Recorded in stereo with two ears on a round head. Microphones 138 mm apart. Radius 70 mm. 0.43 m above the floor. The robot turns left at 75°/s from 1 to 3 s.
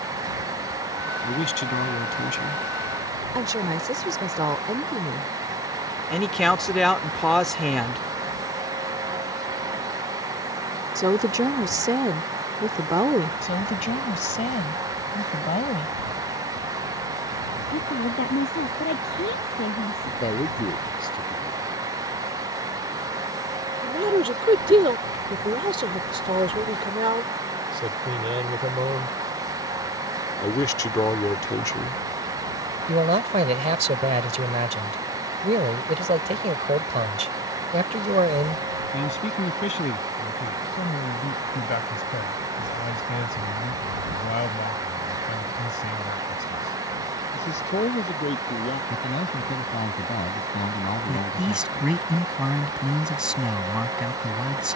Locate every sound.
1.2 s a man speaking: 150° left; by 2.6 s 45° left
3.4 s a woman speaking: 25° right (ahead or behind)
6.1 s a man speaking: centre (ahead or behind)
10.9 s a woman speaking: 25° right (ahead or behind)
13.4 s a woman speaking: 50° left (ahead or behind)
17.7 s a woman speaking: 75° left (ahead or behind)
20.2 s a man speaking: 30° left (ahead or behind)
23.8 s a man speaking: 35° right (ahead or behind)
30.4 s a man speaking: 20° left (ahead or behind)
32.9 s a man speaking: 45° right (ahead or behind)
38.9 s a man speaking: 45° left (ahead or behind)
40.7 s a man speaking: 65° left (ahead or behind)
47.3 s a man speaking: 45° left (ahead or behind)
48.9 s a man speaking: 40° left (ahead or behind)
51.1 s a man speaking: 5° right (ahead or behind)